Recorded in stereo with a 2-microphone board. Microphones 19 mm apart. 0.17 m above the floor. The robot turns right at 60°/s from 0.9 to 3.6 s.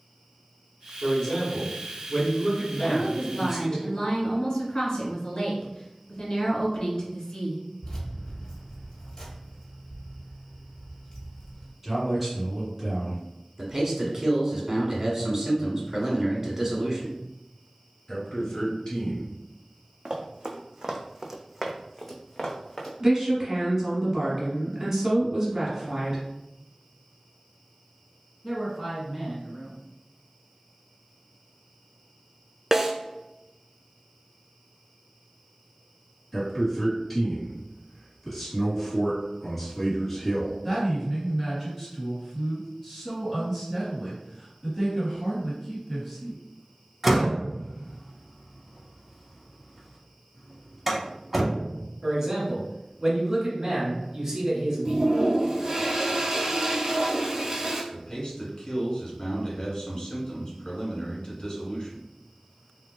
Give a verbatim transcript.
For example, when you look at The road maps, is you can see large that. and lying almost across it was a lake, with a narrow opening to the sea. John Lexman looked down. The paste that kills is bound to have some symptoms preliminary to dissolution. Chapter thirteen. They shook hands on the bargain, and Sloat was gratified. There were five men in the room. Chapter thirteen. The Snow Fort on Slater's Hill. That evening, the magic stool flew so unsteadily that they could hardly keep their seat. For example, when you look at man, you see that he is weak. The paste that kills is bound to have some symptoms preliminary to dissolution.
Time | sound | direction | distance
1.0 | a man speaking | 20° left (ahead or behind) | 1.4 m
2.8 | a woman speaking | 55° left | 1.4 m
7.8 | keys jangling | 45° left (ahead or behind) | 1.9 m
11.8 | a man speaking | 10° right (ahead or behind) | 1.9 m
13.6 | a man speaking | 30° right (ahead or behind) | 1.2 m
18.1 | a man speaking | 45° left (ahead or behind) | 1.8 m
20.1 | running footsteps | 65° right (ahead or behind) | 0.8 m
23.0 | a woman speaking | 25° right (ahead or behind) | 1.8 m
28.4 | a man speaking | 5° left (ahead or behind) | 1.3 m
32.7 | a snare drum | 30° right (ahead or behind) | 0.5 m
36.3 | a man speaking | 10° left (ahead or behind) | 2.0 m
40.6 | a woman speaking | centre (ahead or behind) | 1.6 m
47.0 | a door slam | 10° right (ahead or behind) | 0.8 m
52.0 | a man speaking | 35° right (ahead or behind) | 1.5 m
54.9 | a toilet flushing | 50° right (ahead or behind) | 0.8 m
57.9 | a man speaking | 45° left (ahead or behind) | 1.4 m